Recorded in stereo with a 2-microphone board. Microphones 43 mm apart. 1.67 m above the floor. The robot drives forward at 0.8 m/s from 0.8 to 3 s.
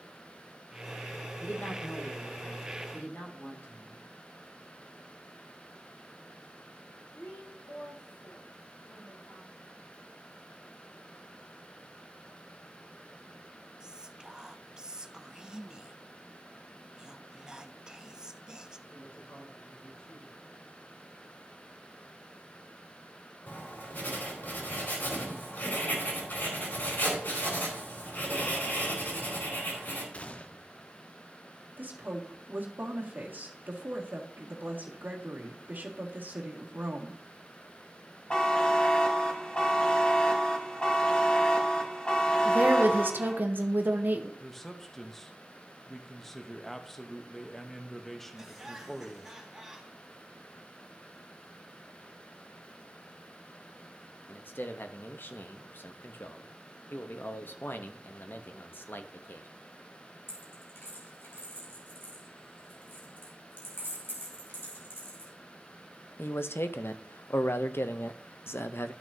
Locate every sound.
1.4 s a man speaking: 85° left, 1.9 m; by 4.0 s 55° left (ahead or behind), 2.5 m
7.1 s a woman speaking: 55° left (ahead or behind), 2.5 m
13.8 s whispering: 15° right (ahead or behind), 0.6 m
18.9 s a man speaking: 85° left, 3.5 m
23.5 s writing: 55° left (ahead or behind), 3.5 m
30.1 s a gunshot: 30° left (ahead or behind), 0.6 m
31.8 s a woman speaking: 45° right (ahead or behind), 1.8 m
38.3 s a buzzer: 25° left (ahead or behind), 1.3 m
42.5 s a woman speaking: 45° right (ahead or behind), 0.8 m
44.4 s a man speaking: 5° left (ahead or behind), 0.9 m
48.4 s laughter: 10° right (ahead or behind), 2 m
54.3 s a man speaking: 50° left (ahead or behind), 0.8 m
60.3 s a dropped coin: 60° left (ahead or behind), 3 m
66.2 s a man speaking: 70° left (ahead or behind), 0.6 m